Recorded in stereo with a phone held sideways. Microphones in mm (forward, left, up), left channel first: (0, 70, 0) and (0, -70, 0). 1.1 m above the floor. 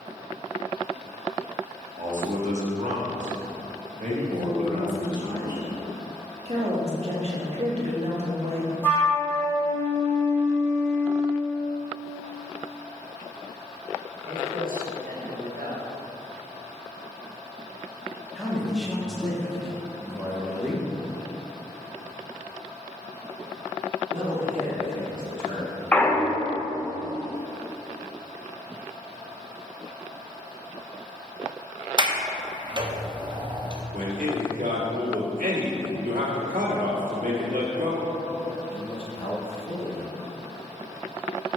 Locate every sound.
2.0 s a man speaking: 65° right (ahead or behind), 1.3 m
4.3 s a woman speaking: 30° left (ahead or behind), 1.8 m
6.5 s a woman speaking: 50° right (ahead or behind), 1.5 m
8.8 s a flute: 15° left (ahead or behind), 1.7 m
14.2 s a man speaking: 85° right, 1.6 m
18.4 s a man speaking: centre (ahead or behind), 1.4 m
24.1 s a man speaking: 75° right (ahead or behind), 1.9 m
25.9 s a clunk: 10° left (ahead or behind), 0.6 m
32.0 s a sliding door: 35° right (ahead or behind), 0.6 m
33.9 s a man speaking: 80° right, 1.8 m
38.7 s a man speaking: 40° left (ahead or behind), 1.1 m